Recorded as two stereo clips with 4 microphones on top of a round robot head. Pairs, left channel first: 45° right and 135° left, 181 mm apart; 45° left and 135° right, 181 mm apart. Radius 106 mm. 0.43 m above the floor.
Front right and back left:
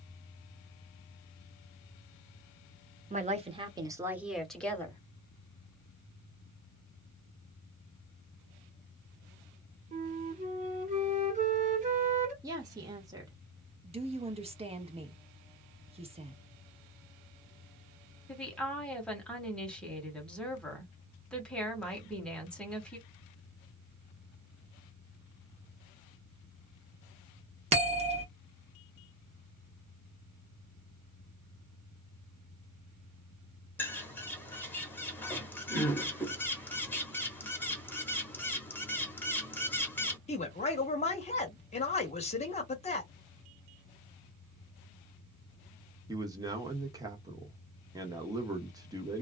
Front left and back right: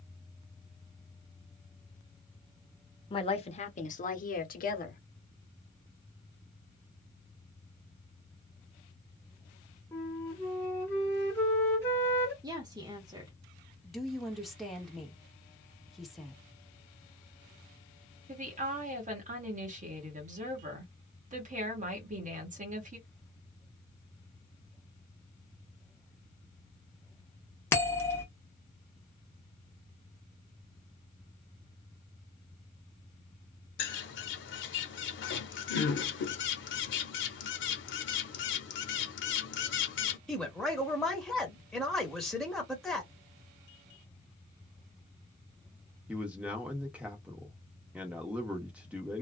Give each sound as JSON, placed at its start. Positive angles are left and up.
{"t": 3.1, "sound": "a woman speaking", "azimuth_deg": 100, "distance_m": 1.1}
{"t": 9.9, "sound": "a flute", "azimuth_deg": 120, "distance_m": 1.5}
{"t": 12.4, "sound": "a woman speaking", "azimuth_deg": 180, "distance_m": 1.0}
{"t": 13.8, "sound": "a woman speaking", "azimuth_deg": 135, "distance_m": 1.1}
{"t": 18.3, "sound": "a woman speaking", "azimuth_deg": -130, "distance_m": 1.3}
{"t": 27.7, "sound": "a bell", "azimuth_deg": 115, "distance_m": 1.1}
{"t": 33.8, "sound": "a bird", "azimuth_deg": 35, "distance_m": 0.8}
{"t": 40.3, "sound": "a man speaking", "azimuth_deg": -40, "distance_m": 0.9}
{"t": 46.1, "sound": "a man speaking", "azimuth_deg": 155, "distance_m": 1.0}